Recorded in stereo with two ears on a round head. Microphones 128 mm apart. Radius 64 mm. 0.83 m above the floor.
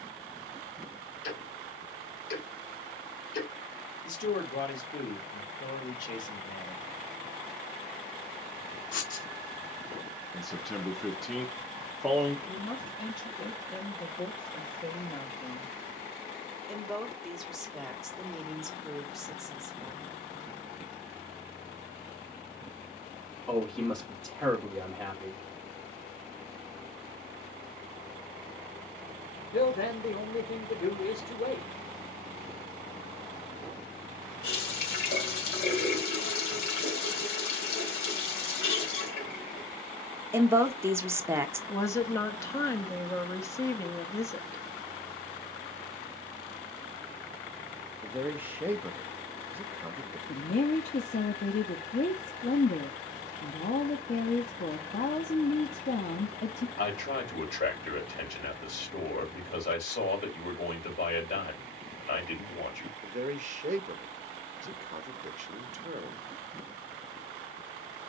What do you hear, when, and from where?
1.2 s ticking: 70° left (ahead or behind), 2 m
4.0 s a man speaking: 60° left (ahead or behind), 1.9 m
8.9 s writing: 60° left (ahead or behind), 1.3 m
10.3 s a man speaking: centre (ahead or behind), 0.8 m
12.5 s a woman speaking: 35° left (ahead or behind), 1.7 m
16.7 s a woman speaking: centre (ahead or behind), 1.9 m
23.5 s a man speaking: 5° left (ahead or behind), 1.6 m
29.5 s a man speaking: 70° left (ahead or behind), 2.5 m
34.4 s a running tap: 75° left (ahead or behind), 3 m
40.3 s a woman speaking: 20° right (ahead or behind), 0.7 m
41.7 s a woman speaking: 20° left (ahead or behind), 0.8 m
48.0 s a man speaking: 15° right (ahead or behind), 0.6 m
50.3 s a woman speaking: 50° left (ahead or behind), 0.8 m
56.8 s a man speaking: 75° left (ahead or behind), 3.5 m
63.0 s a man speaking: 55° right (ahead or behind), 0.7 m